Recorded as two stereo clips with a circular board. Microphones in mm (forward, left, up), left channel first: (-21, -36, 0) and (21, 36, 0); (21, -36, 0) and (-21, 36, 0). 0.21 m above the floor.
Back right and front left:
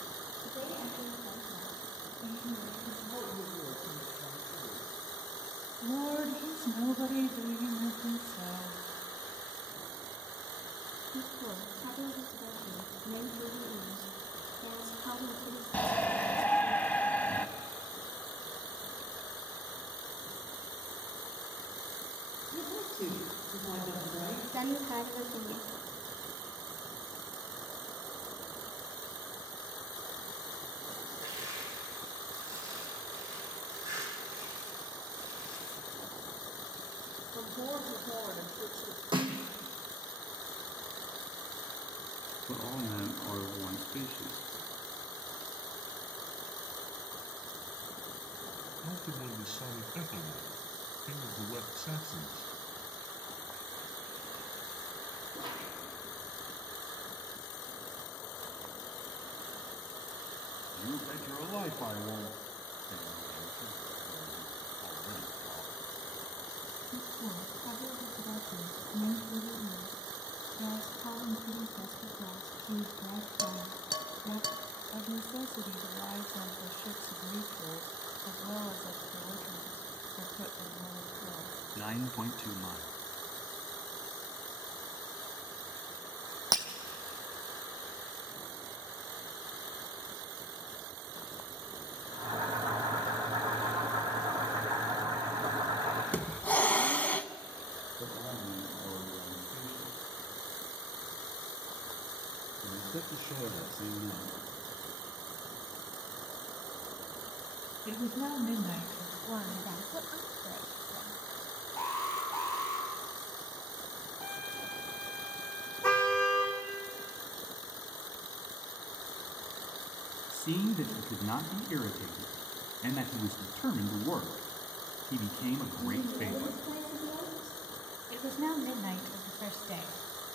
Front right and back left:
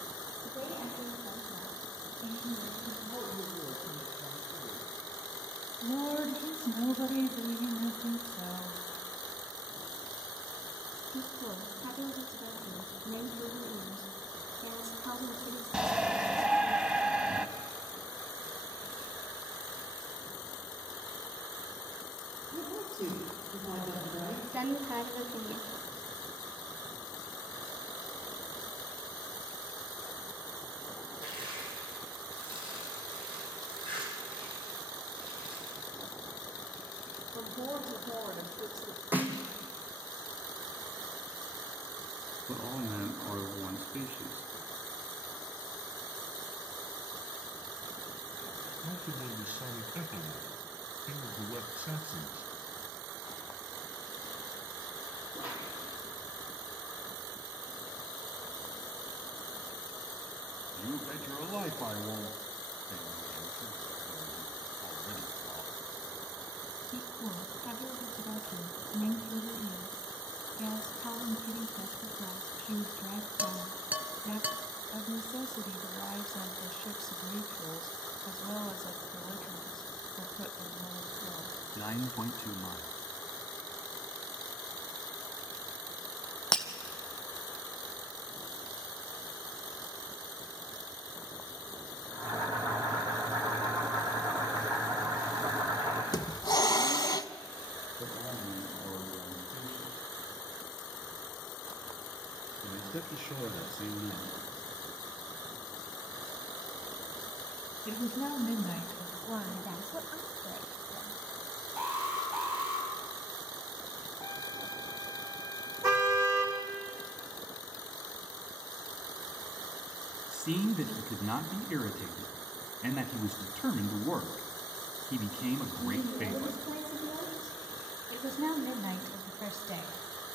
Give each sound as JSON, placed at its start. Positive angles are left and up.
{"t": 0.4, "sound": "a woman speaking", "azimuth_deg": 70, "distance_m": 8.5}
{"t": 3.0, "sound": "a man speaking", "azimuth_deg": 180, "distance_m": 5.0}
{"t": 5.8, "sound": "a woman speaking", "azimuth_deg": -25, "distance_m": 1.6}
{"t": 11.1, "sound": "a woman speaking", "azimuth_deg": 80, "distance_m": 2.5}
{"t": 15.7, "sound": "a shout", "azimuth_deg": -170, "distance_m": 1.3}
{"t": 22.5, "sound": "a woman speaking", "azimuth_deg": 165, "distance_m": 5.5}
{"t": 24.5, "sound": "a woman speaking", "azimuth_deg": 75, "distance_m": 1.3}
{"t": 31.2, "sound": "crushing", "azimuth_deg": 110, "distance_m": 6.0}
{"t": 37.3, "sound": "a woman speaking", "azimuth_deg": 95, "distance_m": 2.5}
{"t": 39.1, "sound": "a snare drum", "azimuth_deg": 50, "distance_m": 2.5}
{"t": 42.5, "sound": "a man speaking", "azimuth_deg": 180, "distance_m": 1.8}
{"t": 48.8, "sound": "a man speaking", "azimuth_deg": 120, "distance_m": 1.2}
{"t": 55.3, "sound": "a whoosh", "azimuth_deg": 60, "distance_m": 6.0}
{"t": 60.8, "sound": "a man speaking", "azimuth_deg": -160, "distance_m": 1.3}
{"t": 66.9, "sound": "a woman speaking", "azimuth_deg": -150, "distance_m": 1.9}
{"t": 73.4, "sound": "dishes clattering", "azimuth_deg": 50, "distance_m": 1.4}
{"t": 74.9, "sound": "a woman speaking", "azimuth_deg": -135, "distance_m": 1.1}
{"t": 81.8, "sound": "a man speaking", "azimuth_deg": -40, "distance_m": 1.2}
{"t": 86.5, "sound": "breaking glass", "azimuth_deg": 25, "distance_m": 1.6}
{"t": 92.1, "sound": "boiling", "azimuth_deg": 65, "distance_m": 9.0}
{"t": 96.1, "sound": "a hiss", "azimuth_deg": -55, "distance_m": 0.7}
{"t": 98.0, "sound": "a man speaking", "azimuth_deg": 120, "distance_m": 5.5}
{"t": 102.6, "sound": "a man speaking", "azimuth_deg": 35, "distance_m": 2.5}
{"t": 107.8, "sound": "a woman speaking", "azimuth_deg": 10, "distance_m": 1.6}
{"t": 109.2, "sound": "a woman speaking", "azimuth_deg": 75, "distance_m": 1.1}
{"t": 111.8, "sound": "an alarm", "azimuth_deg": 180, "distance_m": 3.5}
{"t": 114.2, "sound": "a trumpet", "azimuth_deg": -10, "distance_m": 1.4}
{"t": 115.8, "sound": "a car horn", "azimuth_deg": 165, "distance_m": 7.5}
{"t": 120.3, "sound": "a man speaking", "azimuth_deg": -165, "distance_m": 1.3}
{"t": 125.7, "sound": "a woman speaking", "azimuth_deg": 90, "distance_m": 8.0}
{"t": 128.1, "sound": "a woman speaking", "azimuth_deg": 100, "distance_m": 1.5}